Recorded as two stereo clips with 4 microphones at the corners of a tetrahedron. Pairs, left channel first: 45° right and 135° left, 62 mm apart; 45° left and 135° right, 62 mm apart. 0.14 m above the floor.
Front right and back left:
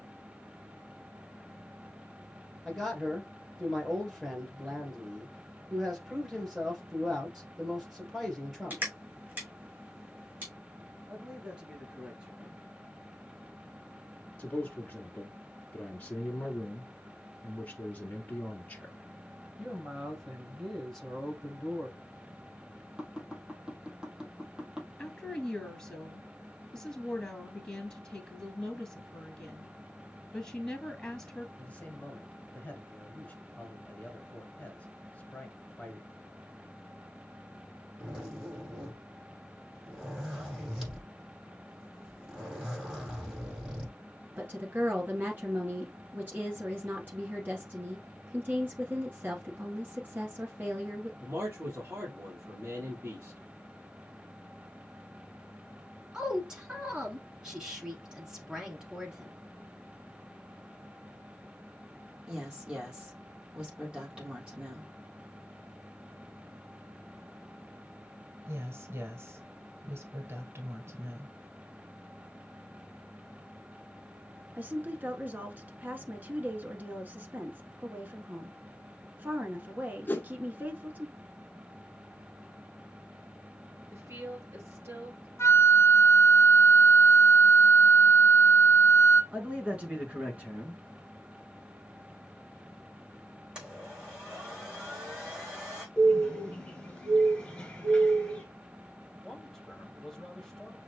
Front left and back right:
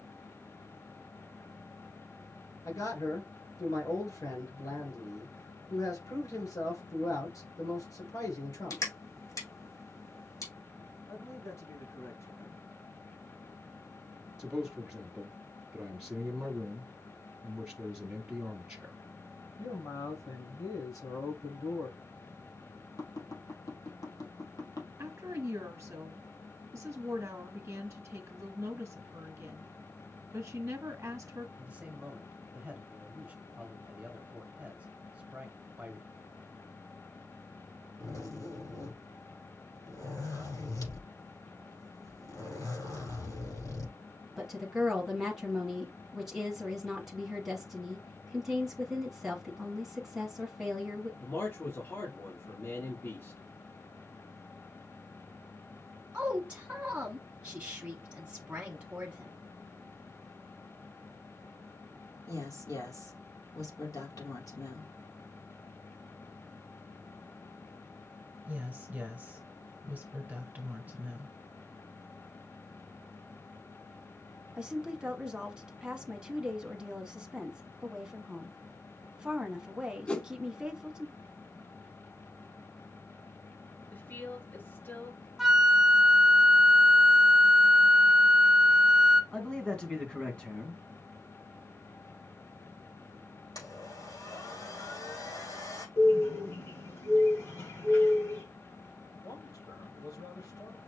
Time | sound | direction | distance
2.6 | a man speaking | 45° left | 3 m
8.7 | crushing | 75° left | 3 m
11.1 | a man speaking | 65° left | 2.5 m
14.4 | a man speaking | 75° right | 1.2 m
19.6 | a man speaking | 45° left | 4 m
23.0 | tapping | 60° left | 2 m
25.0 | a woman speaking | 120° right | 1.4 m
31.6 | a man speaking | 85° right | 1.9 m
38.0 | a zipper | 55° left | 5 m
44.4 | a woman speaking | 145° left | 1.2 m
51.2 | a man speaking | 75° left | 3 m
56.1 | a woman speaking | 175° right | 1.3 m
62.3 | a woman speaking | 60° left | 3.5 m
68.5 | a woman speaking | 170° left | 2 m
74.6 | a woman speaking | 160° left | 1.1 m
80.1 | a whoosh | 20° right | 0.7 m
83.9 | a woman speaking | 95° left | 2.5 m
85.4 | a flute | 55° right | 0.9 m
89.3 | a man speaking | 100° left | 1.6 m
93.5 | a blender | 55° left | 4.5 m
96.0 | a bird | 25° left | 2 m
99.2 | a man speaking | 40° left | 5 m